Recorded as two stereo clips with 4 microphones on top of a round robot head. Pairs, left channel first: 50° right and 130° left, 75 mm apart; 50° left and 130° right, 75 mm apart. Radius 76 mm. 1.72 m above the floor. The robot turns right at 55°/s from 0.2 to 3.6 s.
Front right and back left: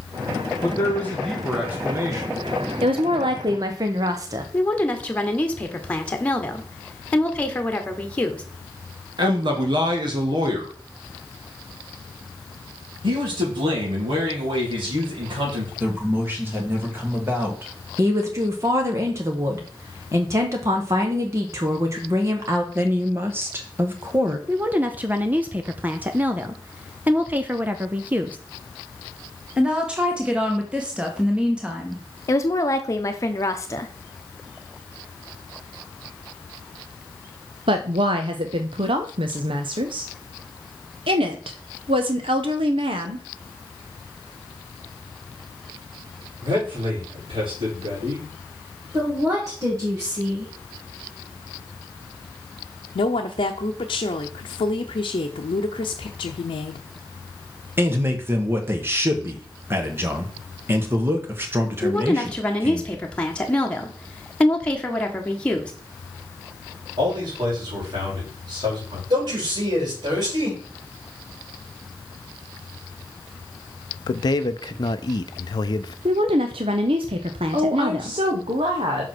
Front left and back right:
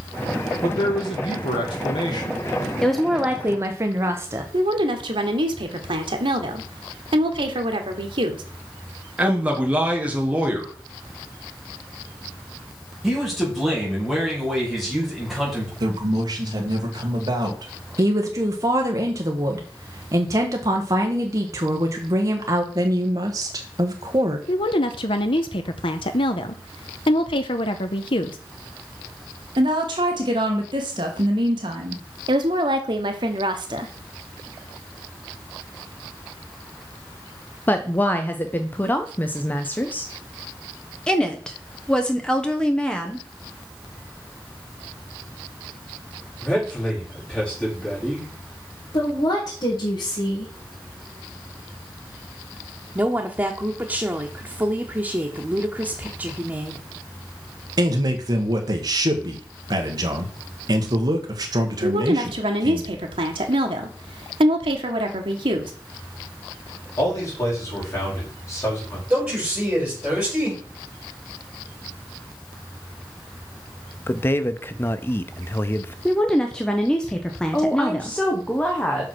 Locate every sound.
0.6 s a man speaking: straight ahead, 1.9 m; by 2.4 s 95° left, 1.9 m
2.8 s a woman speaking: 130° left, 0.8 m; by 4.4 s 175° left, 0.8 m
4.5 s a woman speaking: 125° right, 1.3 m
9.2 s a man speaking: 155° left, 2 m
13.0 s a man speaking: 140° left, 4 m
15.8 s a man speaking: 165° right, 1.9 m
18.0 s a woman speaking: 175° right, 1.0 m
22.8 s a woman speaking: 170° right, 1.0 m
24.5 s a woman speaking: 60° left, 0.5 m
29.6 s a woman speaking: 155° right, 1.3 m
32.3 s a woman speaking: 100° right, 0.8 m
37.7 s a woman speaking: 115° left, 0.6 m
41.1 s a woman speaking: 130° left, 1.0 m
46.4 s a man speaking: 130° left, 4 m
48.9 s a woman speaking: 80° left, 1.9 m
53.0 s a woman speaking: 60° right, 0.7 m
57.8 s a man speaking: 170° right, 1.3 m
61.8 s a woman speaking: 125° right, 1.2 m
67.0 s a man speaking: 100° left, 4.5 m
69.1 s a man speaking: 150° left, 5 m
74.1 s a man speaking: 15° right, 0.5 m
76.0 s a woman speaking: 130° left, 0.6 m
77.5 s a woman speaking: 125° left, 1.2 m